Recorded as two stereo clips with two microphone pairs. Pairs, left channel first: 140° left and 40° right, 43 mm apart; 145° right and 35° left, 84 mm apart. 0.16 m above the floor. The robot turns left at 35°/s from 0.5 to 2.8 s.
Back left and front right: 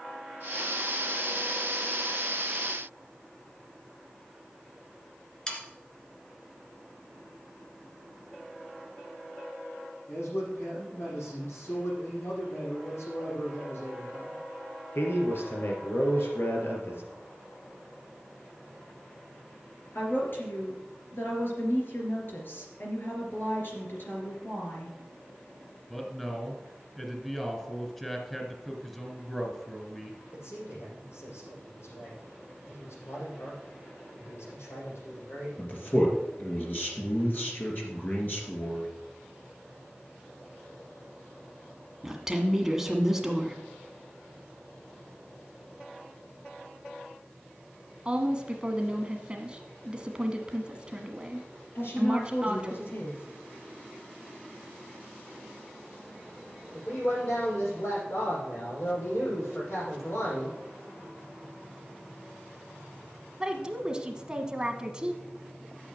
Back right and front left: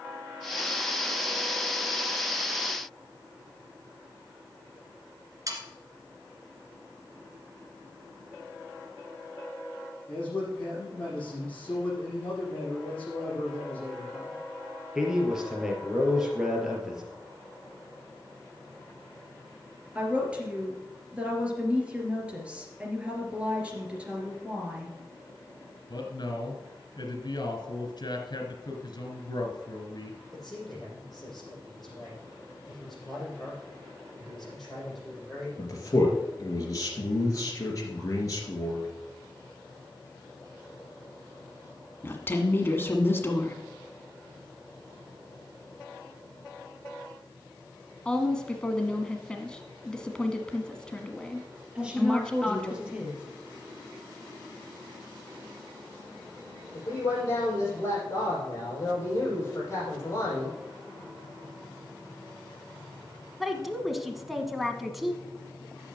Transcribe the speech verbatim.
As with patent medicines, so with any other matter whatsoever that was overcome. Haiti was to make rose red of his. I wrote to you that I was beneath your notice, and you have obliged me to tell you why. But no, it'd be awful if Jack had to cook his own grub for a week. It seemed to him, he said something was wrong. He was blood and dark, and he was contriving to the very... At the foot, there was a smooth stretch of green sward. Not ten meters from this door. Almost before the gnome had finished, the disappointed princess turned away and marched off to his. If we run down this black dog now, there'll be news for Captain Trelawney. But I do wish you'd stay till after tea.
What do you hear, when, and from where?
5.5 s sawing: 70° left, 1.9 m
10.1 s a man speaking: 140° left, 6.5 m
14.9 s a man speaking: 120° left, 3.5 m
19.9 s a woman speaking: 110° left, 3.5 m
25.9 s a man speaking: 140° right, 2 m
30.3 s a man speaking: 130° left, 6 m
35.6 s a man speaking: 170° left, 2.5 m
42.0 s a woman speaking: 115° right, 1.5 m
48.0 s a woman speaking: 75° right, 1.3 m
51.8 s a woman speaking: 115° left, 3.5 m
56.7 s a man speaking: 160° left, 6 m
63.4 s a woman speaking: 45° right, 1.1 m